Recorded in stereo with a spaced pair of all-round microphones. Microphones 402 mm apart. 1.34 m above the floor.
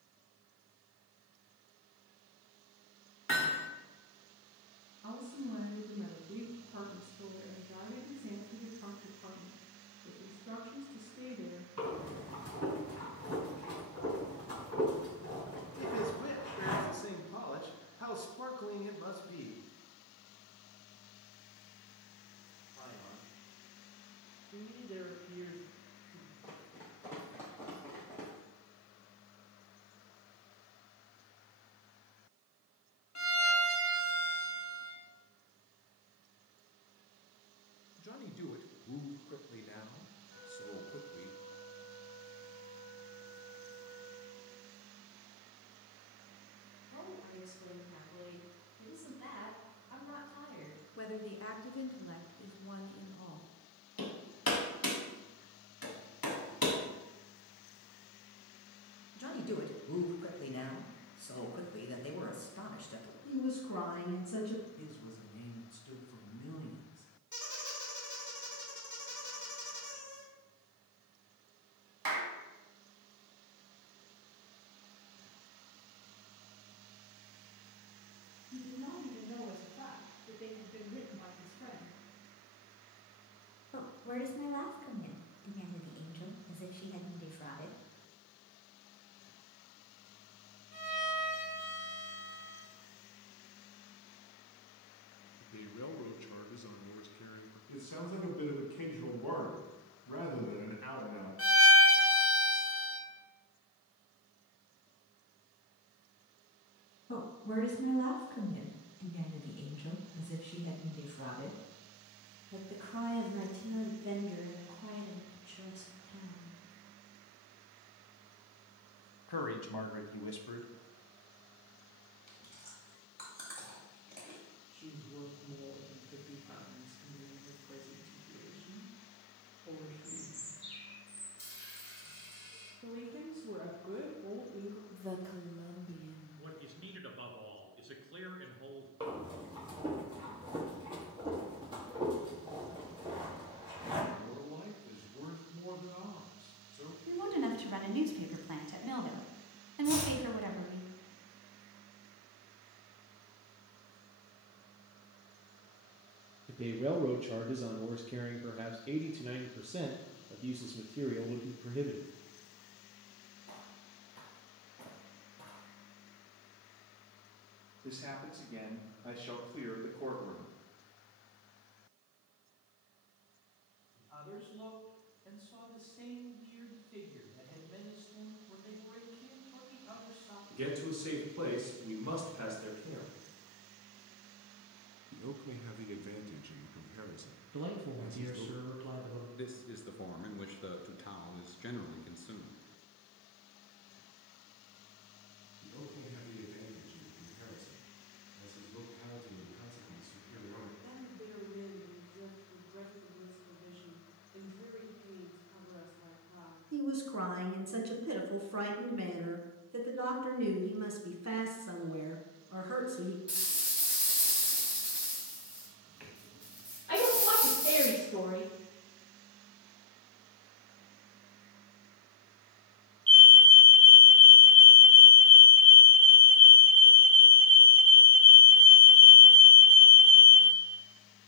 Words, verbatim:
Allison landed the men of the department store and guided Sam to the trunk department with instructions to stay there. If his whip bears the same polish, how sparkling it must be. To me, there appears Johnny Dewett moved quickly now, so quickly. Oh, I exclaimed happily, it isn't that. I'm not tired. Whether the active intellect is one in all. Johnny Dewett moved quickly now, so quickly that they were astonished at it. He was crying in such a... His was a name that stood for millions. He did not even know as a fact that they had been written by his friend. But where does my laugh come in? Demanded the angel, as if she had been defrauded. The railroad charges on yours carrying... It sounds like a bit of occasional barter, rather than an out-and-out... But where does my laugh come in? Demanded the angel, as if she had been defrauded. Like the cry of an itinerant vendor in a quiet and picturesque town. Courage, Margaret, he whispered. She's worth more than fifty pounds to me in her present situation. Or she... The leavings were a good old ink. The Columbian. What is needed above all is a clear and hold. Your life is worth more than ours. So we want enough to run a newspaper plant at Millville, and we'll pay for whatever we. To pay railroad charges on ores carrying perhaps eighty to ninety percent of useless material would be prohibited. This happens again, I shall clear the courtroom. The others looked and saw the same weird figure that had menaced them when they were a kid on the other side. To get to a safe place, we must pass their camp. The oak may have the advantage in comparison. Delightful, my dear sir, replied the oak. This is the form in which the tutao is generally consumed. The oak may have the advantage in comparison, as his locality and consequent superiority. And bitter wind and drift regretted the bliss of vision, and dreary pains cover us like clouds. He was crying in such a pitiful, frightened manner that the doctor knew he must be fast somewhere, or hurt so he... I don't want a fairy story.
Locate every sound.
3.3 s hammering: 35° left (ahead or behind), 1.2 m
5.0 s a woman speaking: 30° right (ahead or behind), 1.3 m
11.8 s breathing: 40° right (ahead or behind), 3.5 m
15.8 s a man speaking: 40° left (ahead or behind), 1.0 m
22.8 s a man speaking: 20° left (ahead or behind), 1.5 m
26.4 s running footsteps: 5° left (ahead or behind), 3.5 m
33.1 s a violin: 45° left (ahead or behind), 0.9 m
38.0 s a man speaking: 30° left (ahead or behind), 0.6 m
40.3 s a flute: 40° right (ahead or behind), 2 m
46.9 s a woman speaking: 60° left (ahead or behind), 1.6 m
51.0 s a woman speaking: 35° left (ahead or behind), 0.8 m
54.0 s hammering: 65° left (ahead or behind), 1.4 m
59.1 s a man speaking: 40° left (ahead or behind), 1.1 m
63.2 s a woman speaking: 45° left (ahead or behind), 1.2 m
64.8 s a man speaking: 55° left (ahead or behind), 1.3 m
67.3 s a squeak: 50° left (ahead or behind), 1.4 m
72.0 s a clap: 65° right (ahead or behind), 0.9 m
78.5 s a woman speaking: 20° left (ahead or behind), 2.5 m
83.7 s a woman speaking: 25° left (ahead or behind), 1.1 m
90.7 s a violin: 65° left (ahead or behind), 1.3 m
95.4 s a man speaking: 50° left (ahead or behind), 0.7 m
97.7 s a man speaking: 70° left (ahead or behind), 1.1 m
101.4 s a violin: 35° left (ahead or behind), 0.8 m
107.1 s a woman speaking: 30° left (ahead or behind), 2.5 m
112.5 s a woman speaking: 30° right (ahead or behind), 1.5 m
119.3 s a man speaking: 85° left, 0.8 m
122.3 s chewing: 25° right (ahead or behind), 2.0 m
124.7 s a woman speaking: centre (ahead or behind), 2.5 m
130.0 s a bird: 15° right (ahead or behind), 2.5 m
131.4 s a dropped coin: 25° left (ahead or behind), 3 m
132.8 s a woman speaking: 30° right (ahead or behind), 0.8 m
134.9 s a woman speaking: 10° right (ahead or behind), 1.5 m
136.4 s a man speaking: 35° right (ahead or behind), 1.0 m
139.0 s breathing: 10° right (ahead or behind), 1.7 m
144.1 s a man speaking: 20° right (ahead or behind), 1.6 m
147.1 s a woman speaking: 65° right (ahead or behind), 1.0 m
149.8 s chopping: 40° left (ahead or behind), 2.5 m
156.5 s a man speaking: 20° right (ahead or behind), 0.5 m
163.5 s footsteps: 45° right (ahead or behind), 2 m; by 165.7 s 10° right (ahead or behind), 2.5 m
167.8 s a man speaking: 10° right (ahead or behind), 1.8 m
173.9 s a man speaking: 5° left (ahead or behind), 2.5 m
180.5 s a man speaking: 45° right (ahead or behind), 1.7 m
185.1 s a man speaking: 50° right (ahead or behind), 0.6 m
187.5 s a man speaking: 60° right (ahead or behind), 0.8 m
189.3 s a man speaking: 35° left (ahead or behind), 0.7 m
195.6 s a man speaking: 55° left (ahead or behind), 2.5 m
200.8 s a woman speaking: 20° right (ahead or behind), 2.5 m
206.7 s a woman speaking: 45° right (ahead or behind), 1.1 m
213.3 s a rattle: 5° right (ahead or behind), 2 m
216.9 s a woman speaking: 25° left (ahead or behind), 1.5 m
223.1 s a fire alarm: 5° left (ahead or behind), 0.9 m